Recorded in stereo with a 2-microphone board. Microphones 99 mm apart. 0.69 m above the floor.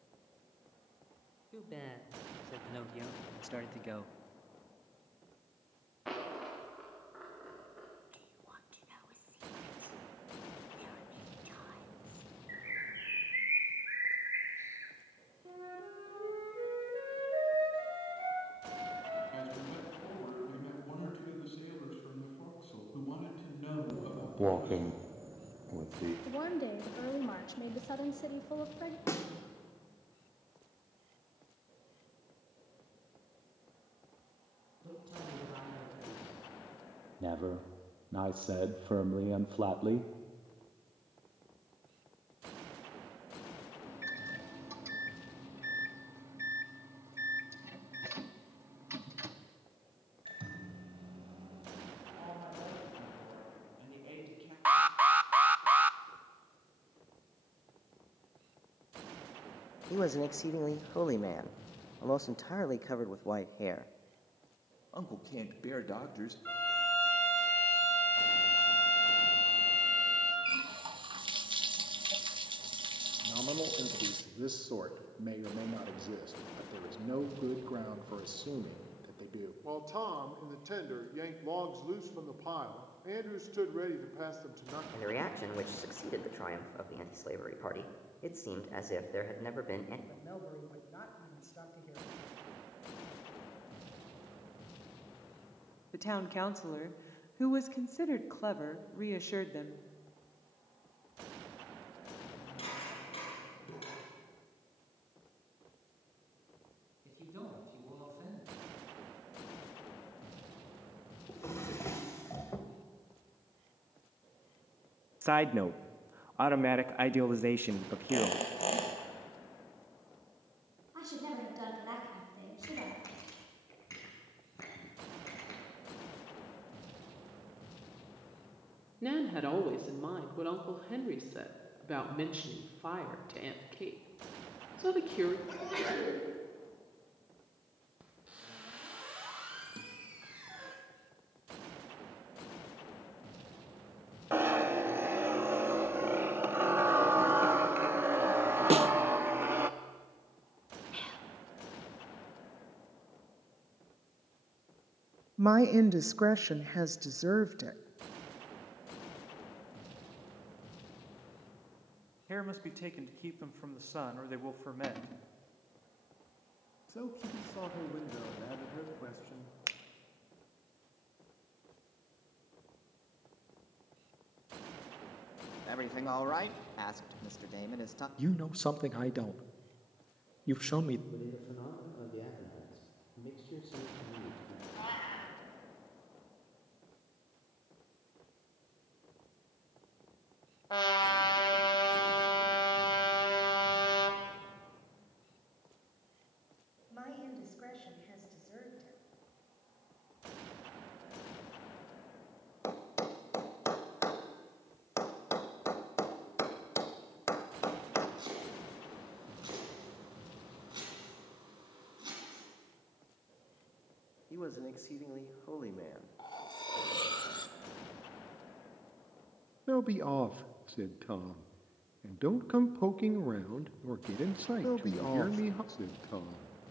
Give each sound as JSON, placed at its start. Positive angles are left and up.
{"t": 1.5, "sound": "a man speaking", "side_deg": 5, "distance_m": 2.0}
{"t": 6.0, "sound": "a dropped coin", "side_deg": 0, "distance_m": 8.0}
{"t": 8.1, "sound": "whispering", "side_deg": -15, "distance_m": 1.1}
{"t": 12.5, "sound": "a bird", "side_deg": -25, "distance_m": 2.0}
{"t": 15.4, "sound": "a flute", "side_deg": -55, "distance_m": 4.5}
{"t": 19.3, "sound": "a man speaking", "side_deg": 85, "distance_m": 6.0}
{"t": 23.9, "sound": "footsteps", "side_deg": 0, "distance_m": 1.0}
{"t": 26.2, "sound": "a woman speaking", "side_deg": 40, "distance_m": 1.4}
{"t": 29.1, "sound": "a snare drum", "side_deg": 25, "distance_m": 1.8}
{"t": 34.8, "sound": "a woman speaking", "side_deg": -45, "distance_m": 8.5}
{"t": 37.2, "sound": "a man speaking", "side_deg": -55, "distance_m": 0.8}
{"t": 43.9, "sound": "a microwave", "side_deg": -25, "distance_m": 1.0}
{"t": 50.2, "sound": "a microwave", "side_deg": -55, "distance_m": 3.0}
{"t": 52.0, "sound": "a woman speaking", "side_deg": -65, "distance_m": 5.0}
{"t": 54.6, "sound": "an alarm", "side_deg": -15, "distance_m": 0.6}
{"t": 59.9, "sound": "a man speaking", "side_deg": 35, "distance_m": 0.5}
{"t": 64.9, "sound": "a man speaking", "side_deg": 35, "distance_m": 1.4}
{"t": 66.5, "sound": "a violin", "side_deg": 20, "distance_m": 4.0}
{"t": 70.4, "sound": "a running tap", "side_deg": -55, "distance_m": 0.6}
{"t": 73.2, "sound": "a man speaking", "side_deg": -50, "distance_m": 1.5}
{"t": 79.6, "sound": "a man speaking", "side_deg": -35, "distance_m": 1.8}
{"t": 84.9, "sound": "a man speaking", "side_deg": 25, "distance_m": 1.8}
{"t": 90.1, "sound": "a man speaking", "side_deg": 30, "distance_m": 4.0}
{"t": 95.9, "sound": "a woman speaking", "side_deg": 30, "distance_m": 1.2}
{"t": 102.2, "sound": "dishes clattering", "side_deg": 65, "distance_m": 7.5}
{"t": 107.0, "sound": "a man speaking", "side_deg": -30, "distance_m": 6.0}
{"t": 111.3, "sound": "a drawer", "side_deg": 25, "distance_m": 2.0}
{"t": 115.2, "sound": "a man speaking", "side_deg": -20, "distance_m": 0.7}
{"t": 118.1, "sound": "a squeak", "side_deg": 75, "distance_m": 3.0}
{"t": 120.9, "sound": "a woman speaking", "side_deg": -35, "distance_m": 5.5}
{"t": 122.6, "sound": "a pop", "side_deg": 35, "distance_m": 6.0}
{"t": 129.0, "sound": "a woman speaking", "side_deg": -15, "distance_m": 1.7}
{"t": 135.5, "sound": "a sneeze", "side_deg": 0, "distance_m": 6.5}
{"t": 138.0, "sound": "a squeak", "side_deg": -10, "distance_m": 3.0}
{"t": 139.8, "sound": "a guitar", "side_deg": -55, "distance_m": 3.0}
{"t": 144.3, "sound": "a zipper", "side_deg": -20, "distance_m": 0.9}
{"t": 148.7, "sound": "a snare drum", "side_deg": -85, "distance_m": 0.6}
{"t": 150.9, "sound": "whispering", "side_deg": 10, "distance_m": 1.6}
{"t": 155.4, "sound": "a woman speaking", "side_deg": -30, "distance_m": 0.5}
{"t": 162.3, "sound": "a man speaking", "side_deg": -25, "distance_m": 1.2}
{"t": 164.8, "sound": "a cupboard door", "side_deg": 0, "distance_m": 1.0}
{"t": 166.9, "sound": "a man speaking", "side_deg": 25, "distance_m": 1.5}
{"t": 169.7, "sound": "a finger snap", "side_deg": -30, "distance_m": 0.7}
{"t": 175.7, "sound": "a man speaking", "side_deg": 40, "distance_m": 0.9}
{"t": 178.2, "sound": "a man speaking", "side_deg": 5, "distance_m": 0.8}
{"t": 181.1, "sound": "a man speaking", "side_deg": 65, "distance_m": 2.5}
{"t": 184.8, "sound": "a cat meowing", "side_deg": 55, "distance_m": 3.0}
{"t": 190.7, "sound": "a trumpet", "side_deg": 45, "distance_m": 2.5}
{"t": 196.9, "sound": "a woman speaking", "side_deg": 5, "distance_m": 4.0}
{"t": 202.6, "sound": "a thud", "side_deg": 25, "distance_m": 1.1}
{"t": 208.2, "sound": "chopping", "side_deg": -45, "distance_m": 6.5}
{"t": 214.3, "sound": "a man speaking", "side_deg": 25, "distance_m": 1.5}
{"t": 216.2, "sound": "cutlery clinking", "side_deg": 45, "distance_m": 1.1}
{"t": 219.7, "sound": "a man speaking", "side_deg": -15, "distance_m": 0.8}
{"t": 224.6, "sound": "a man speaking", "side_deg": 35, "distance_m": 0.7}